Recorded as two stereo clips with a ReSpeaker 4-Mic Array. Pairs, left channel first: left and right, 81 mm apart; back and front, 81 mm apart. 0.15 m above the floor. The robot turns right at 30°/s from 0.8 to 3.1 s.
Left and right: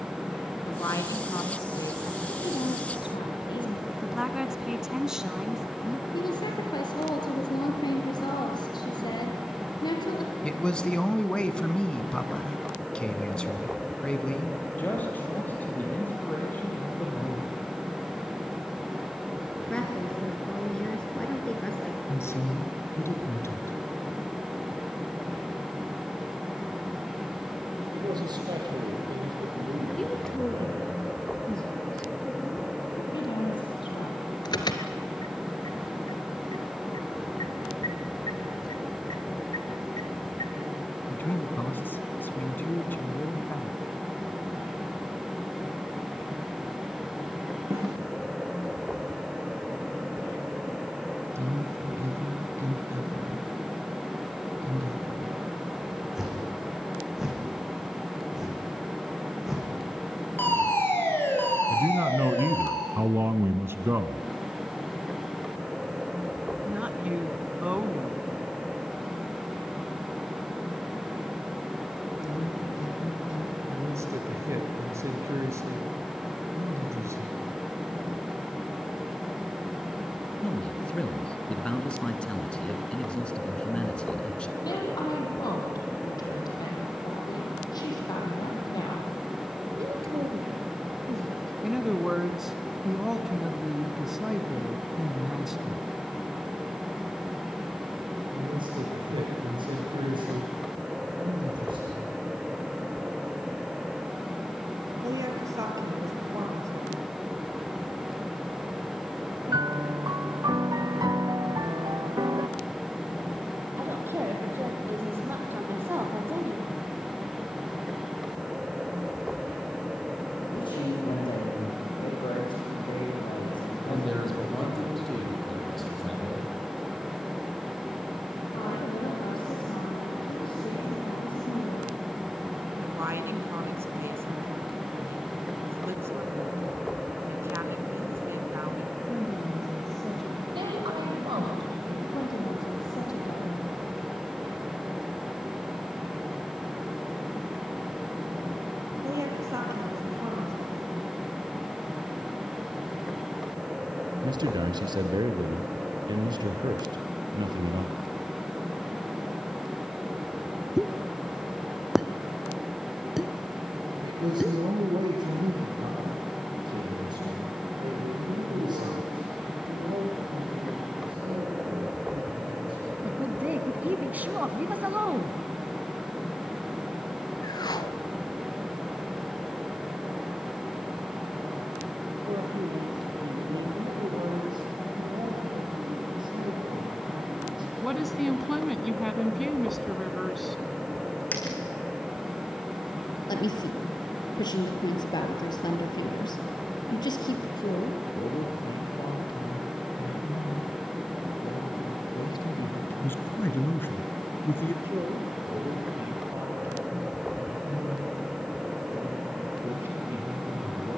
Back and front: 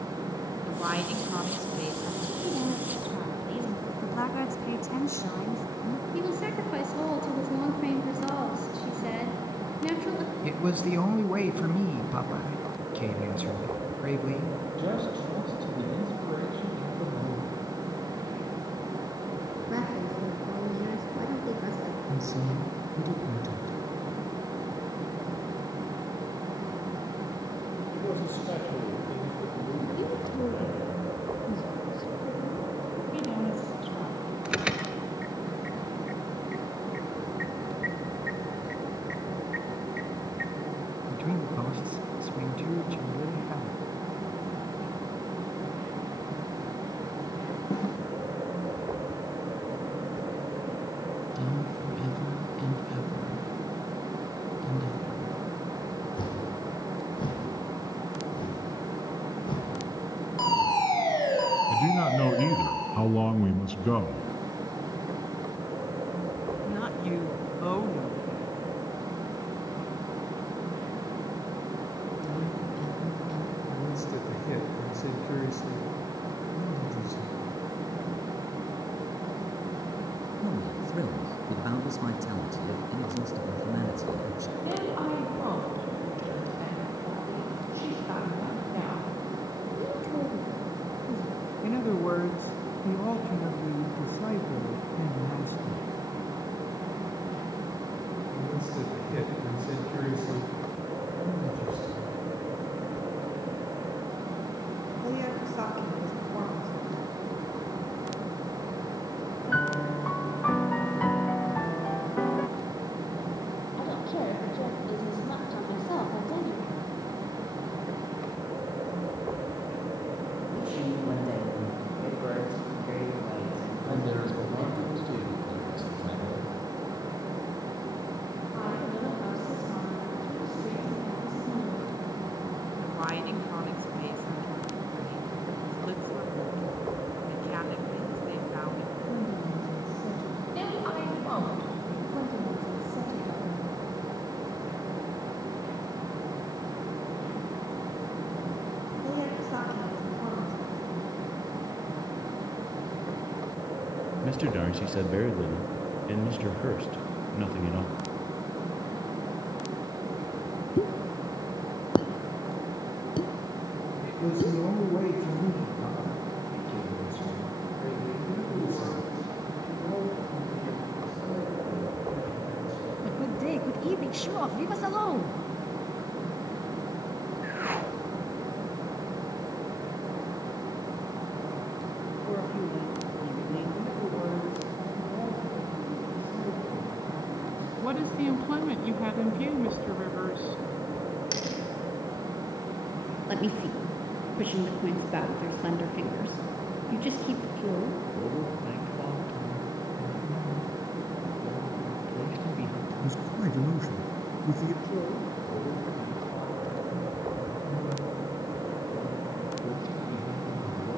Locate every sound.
0.7 s a woman speaking: 60° left, 1.8 m; by 2.2 s 100° left, 1.8 m
2.3 s a woman speaking: 50° left, 4 m; by 3.8 s 75° left, 4 m
3.9 s a woman speaking: 165° right, 1.2 m
6.1 s a woman speaking: 75° left, 3 m
10.4 s a man speaking: 30° left, 1.6 m
14.8 s a man speaking: 20° left, 5.5 m
19.7 s a woman speaking: 15° left, 2 m
22.1 s a woman speaking: 40° left, 2.5 m
27.9 s a man speaking: 120° right, 6 m
29.9 s a woman speaking: 170° left, 2.5 m
33.0 s a woman speaking: 95° left, 5 m
34.5 s an alarm: 75° left, 1.9 m
41.1 s a man speaking: 55° left, 1.2 m
47.7 s a snare drum: 145° right, 6.5 m
51.4 s a woman speaking: 90° right, 1.2 m
56.1 s a whoosh: 175° right, 4.5 m
60.4 s a fire alarm: 150° left, 5.5 m
61.7 s a man speaking: 110° right, 1.3 m
66.7 s a woman speaking: 130° right, 1.0 m
72.2 s a woman speaking: 80° left, 2 m
73.7 s a man speaking: 140° right, 2.5 m
80.4 s a man speaking: 15° left, 1.9 m
84.6 s a woman speaking: 55° left, 7 m
89.8 s a woman speaking: 50° right, 2.5 m
91.6 s a man speaking: 170° right, 1.5 m
98.3 s a man speaking: 75° right, 8 m
105.0 s a woman speaking: 45° right, 4 m
109.5 s a piano: 110° right, 0.9 m
113.8 s a woman speaking: 150° right, 4.5 m
120.5 s a man speaking: 75° left, 9 m
123.9 s a man speaking: straight ahead, 6.5 m
128.5 s a woman speaking: 95° left, 5.5 m
132.8 s a woman speaking: 50° right, 2 m
139.0 s a woman speaking: 175° left, 2.5 m
140.5 s a woman speaking: 105° right, 9 m
142.1 s a woman speaking: 50° left, 4.5 m
149.0 s a woman speaking: 40° right, 4.5 m
154.2 s a man speaking: 75° right, 2.5 m
160.8 s a pop: 175° right, 1.4 m
164.0 s a man speaking: 115° right, 7.5 m
168.2 s a man speaking: 95° right, 8 m
173.0 s a woman speaking: 85° right, 1.4 m
177.4 s a whoosh: 65° left, 1.0 m
182.3 s a man speaking: 115° right, 3 m
183.8 s a man speaking: 65° right, 9 m
187.8 s a woman speaking: straight ahead, 1.2 m
191.3 s a dropped coin: 160° left, 3.5 m
193.3 s a woman speaking: 65° left, 3 m
197.6 s a man speaking: 70° left, 3 m
202.9 s a man speaking: 35° left, 1.7 m
204.8 s a man speaking: 150° right, 4 m